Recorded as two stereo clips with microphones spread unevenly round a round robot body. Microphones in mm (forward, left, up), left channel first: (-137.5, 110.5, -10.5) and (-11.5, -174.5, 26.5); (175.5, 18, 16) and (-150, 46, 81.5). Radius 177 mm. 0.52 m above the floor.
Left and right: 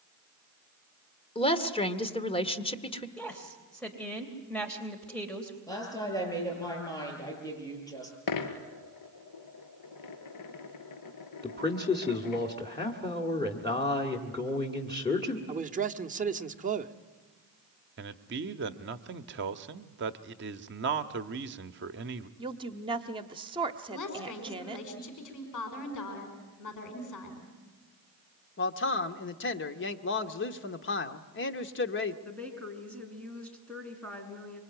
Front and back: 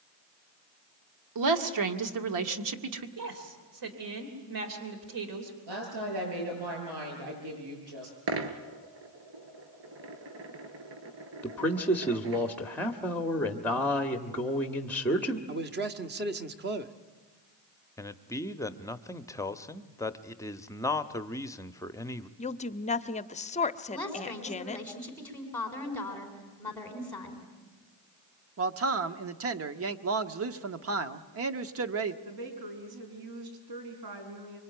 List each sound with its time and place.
1.4 s a woman speaking: 175° left, 1.8 m
3.2 s a woman speaking: 160° right, 3 m
5.7 s a woman speaking: 170° right, 9.5 m
8.3 s a dropped coin: 130° left, 2.5 m
11.4 s a man speaking: 60° left, 1.5 m
15.5 s a man speaking: 125° right, 1.1 m
18.0 s a man speaking: 50° right, 0.8 m
22.4 s a woman speaking: 5° left, 0.8 m
23.9 s a woman speaking: 80° left, 4.5 m
28.6 s a man speaking: 135° left, 1.2 m
32.2 s a woman speaking: 160° right, 5.5 m